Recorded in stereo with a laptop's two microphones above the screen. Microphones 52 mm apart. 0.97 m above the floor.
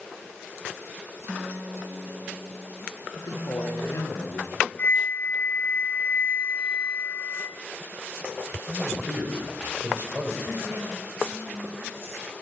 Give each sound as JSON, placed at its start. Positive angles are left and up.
{"t": 1.2, "sound": "a guitar", "side_deg": -65, "distance_m": 3.0}
{"t": 3.1, "sound": "a man speaking", "side_deg": 80, "distance_m": 3.0}
{"t": 4.8, "sound": "a flute", "side_deg": 50, "distance_m": 1.4}
{"t": 8.7, "sound": "a man speaking", "side_deg": -35, "distance_m": 4.5}
{"t": 10.4, "sound": "a woman speaking", "side_deg": -80, "distance_m": 3.5}